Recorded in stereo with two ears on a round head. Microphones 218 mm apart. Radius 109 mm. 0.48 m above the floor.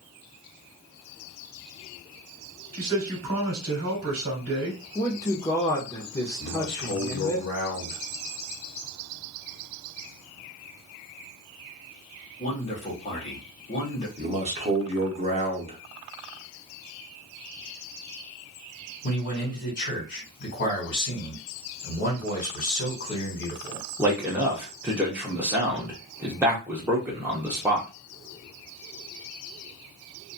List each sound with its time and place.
2.7 s a man speaking: 60° right (ahead or behind), 1.4 m
5.0 s a man speaking: 15° left (ahead or behind), 0.9 m
6.4 s a man speaking: 40° left (ahead or behind), 1.9 m
12.4 s a man speaking: 30° left (ahead or behind), 1.3 m
14.2 s a man speaking: 25° right (ahead or behind), 0.9 m
19.0 s a man speaking: 50° left (ahead or behind), 2.0 m
24.0 s a man speaking: 10° right (ahead or behind), 0.8 m